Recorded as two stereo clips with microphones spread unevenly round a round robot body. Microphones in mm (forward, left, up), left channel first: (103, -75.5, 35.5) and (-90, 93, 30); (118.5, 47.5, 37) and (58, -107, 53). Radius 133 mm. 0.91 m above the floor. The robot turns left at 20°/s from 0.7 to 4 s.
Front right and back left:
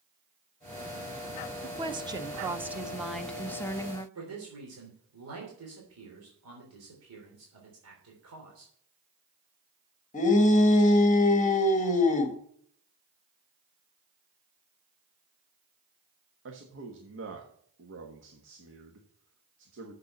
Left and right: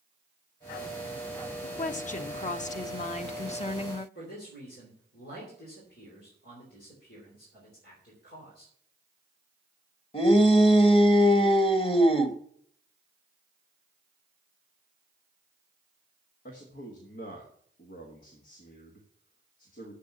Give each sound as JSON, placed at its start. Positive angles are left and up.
{"t": 1.6, "sound": "a woman speaking", "azimuth_deg": 80, "distance_m": 1.0}
{"t": 4.2, "sound": "a man speaking", "azimuth_deg": 110, "distance_m": 3.5}
{"t": 10.1, "sound": "a shout", "azimuth_deg": 20, "distance_m": 1.8}
{"t": 16.4, "sound": "a man speaking", "azimuth_deg": 100, "distance_m": 1.5}